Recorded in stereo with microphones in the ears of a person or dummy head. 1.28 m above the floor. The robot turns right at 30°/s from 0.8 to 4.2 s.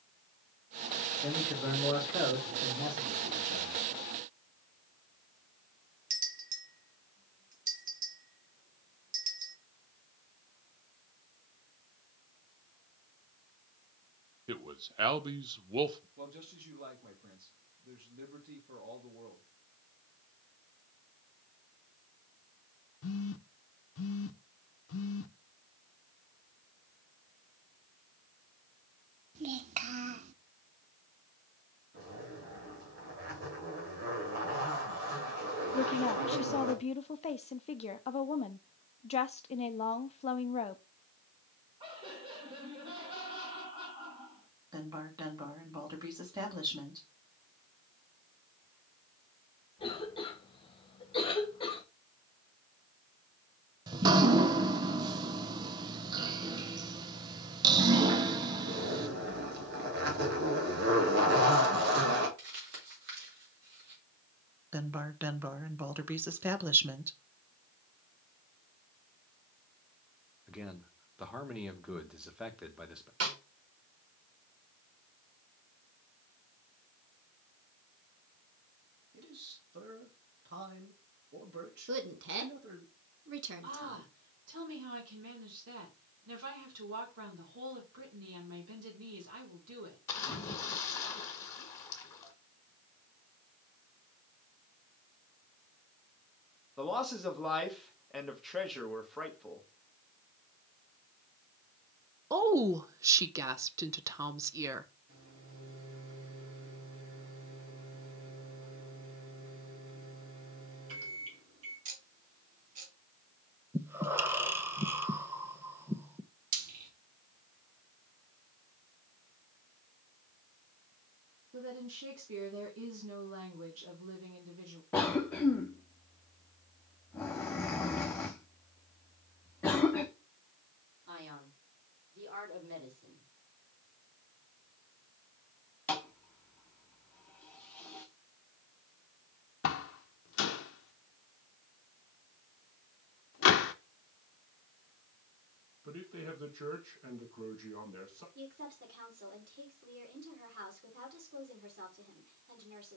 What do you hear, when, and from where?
1.2 s a man speaking: 175° right, 3.5 m; by 3.8 s 100° right, 3.5 m
6.1 s a bell: 50° right (ahead or behind), 2.5 m
14.5 s a man speaking: 30° right (ahead or behind), 0.6 m
16.2 s a man speaking: 50° right (ahead or behind), 2.5 m
23.0 s a phone buzzing: 75° left (ahead or behind), 0.7 m
29.4 s a child speaking: 45° right (ahead or behind), 0.5 m
31.9 s a zipper: 50° right (ahead or behind), 1.7 m
35.7 s a woman speaking: 40° left (ahead or behind), 0.6 m
41.8 s laughter: 35° right (ahead or behind), 2 m
44.7 s a woman speaking: 30° right (ahead or behind), 2 m
49.8 s a cough: 35° left (ahead or behind), 1.2 m
53.9 s dripping: 30° right (ahead or behind), 0.5 m
58.6 s a zipper: 65° right (ahead or behind), 2.5 m
62.4 s crumpling: 65° right (ahead or behind), 3 m
64.7 s a woman speaking: 15° right (ahead or behind), 0.8 m
70.5 s a man speaking: 15° right (ahead or behind), 0.8 m
73.2 s a snare drum: 90° right, 4.5 m
79.1 s a man speaking: 65° right (ahead or behind), 2.5 m
81.9 s a woman speaking: 70° right (ahead or behind), 1.1 m
83.6 s a woman speaking: 80° right, 4 m
90.1 s a splash: 25° left (ahead or behind), 1.8 m
96.8 s a man speaking: 5° right (ahead or behind), 1.4 m
102.3 s a woman speaking: 20° right (ahead or behind), 0.7 m
105.1 s a microwave: 80° right, 3 m
111.8 s ticking: 50° right (ahead or behind), 2.5 m
113.7 s breathing: 15° right (ahead or behind), 0.8 m
116.5 s frying: 55° right (ahead or behind), 2.5 m
121.5 s a woman speaking: 70° right (ahead or behind), 1.5 m
124.9 s a cough: 20° left (ahead or behind), 0.8 m
131.1 s a man speaking: 65° right (ahead or behind), 3.5 m
135.9 s a thud: 15° left (ahead or behind), 1.1 m
139.6 s a door slam: 75° left (ahead or behind), 0.8 m
145.8 s a man speaking: 85° right, 3.5 m
148.3 s a woman speaking: 60° right (ahead or behind), 3.5 m